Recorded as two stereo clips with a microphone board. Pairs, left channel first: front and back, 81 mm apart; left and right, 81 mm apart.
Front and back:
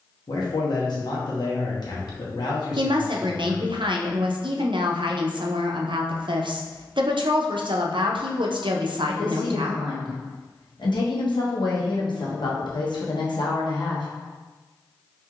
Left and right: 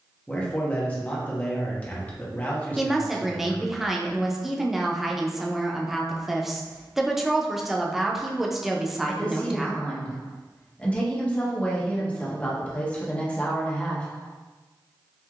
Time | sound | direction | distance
0.3 | a man speaking | 20° left | 1.0 m
2.8 | a woman speaking | 175° right | 0.5 m
9.1 | a woman speaking | 15° left | 0.9 m